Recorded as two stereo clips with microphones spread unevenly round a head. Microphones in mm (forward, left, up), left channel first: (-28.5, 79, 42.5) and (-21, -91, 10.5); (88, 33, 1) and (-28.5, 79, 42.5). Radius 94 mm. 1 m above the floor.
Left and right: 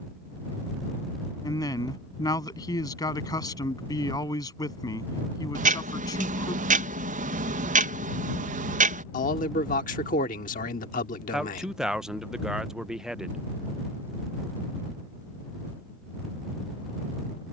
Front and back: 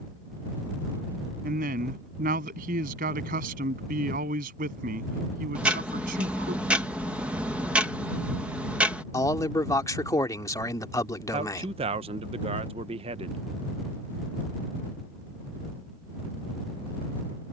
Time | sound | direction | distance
1.4 | a man speaking | 160° left | ?
5.5 | ticking | 110° right | ?
9.1 | a man speaking | 45° left | ?
11.3 | a man speaking | 155° right | ?